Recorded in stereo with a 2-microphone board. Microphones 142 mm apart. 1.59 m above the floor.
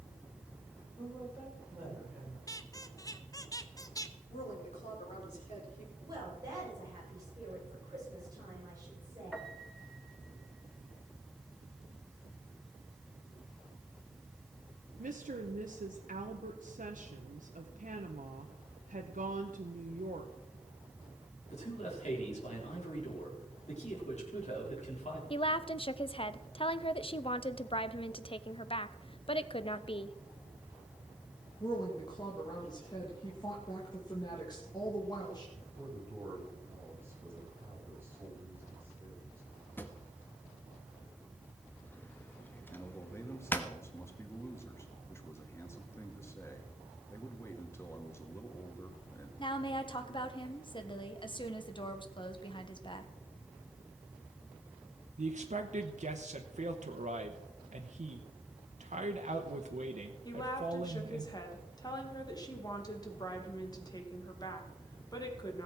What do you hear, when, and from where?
1.0 s a woman speaking: 10° right (ahead or behind), 7 m
2.5 s a squeak: 25° left (ahead or behind), 0.7 m
4.3 s a woman speaking: 55° left (ahead or behind), 5.5 m
6.0 s a woman speaking: 25° right (ahead or behind), 8.5 m
9.3 s a piano: 5° left (ahead or behind), 1.6 m
15.0 s a woman speaking: 65° right (ahead or behind), 1.0 m
21.5 s a man speaking: 50° left (ahead or behind), 4 m
25.3 s a woman speaking: 40° left (ahead or behind), 0.6 m
31.6 s a woman speaking: 30° left (ahead or behind), 2 m
35.5 s a man speaking: 15° right (ahead or behind), 7 m
39.8 s a drawer: 15° left (ahead or behind), 1.1 m
42.7 s a man speaking: 20° left (ahead or behind), 1.9 m
49.4 s a woman speaking: 35° left (ahead or behind), 1.3 m
55.2 s a man speaking: 55° right (ahead or behind), 1.1 m
60.2 s a woman speaking: 25° left (ahead or behind), 2.5 m